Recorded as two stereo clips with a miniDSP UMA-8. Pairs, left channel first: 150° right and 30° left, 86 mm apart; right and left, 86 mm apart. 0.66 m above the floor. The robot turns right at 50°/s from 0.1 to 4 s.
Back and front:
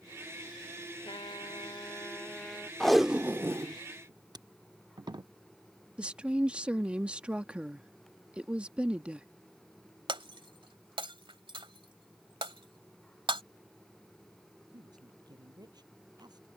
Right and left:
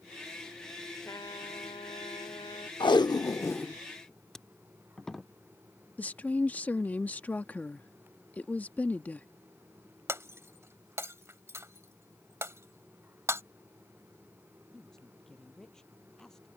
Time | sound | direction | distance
1.1 | a trumpet | 140° right | ?
2.8 | tape being pulled | 65° right | ?
6.0 | a woman speaking | 35° right | ?
10.1 | breaking glass | 30° left | ?
14.7 | a woman speaking | 5° right | ?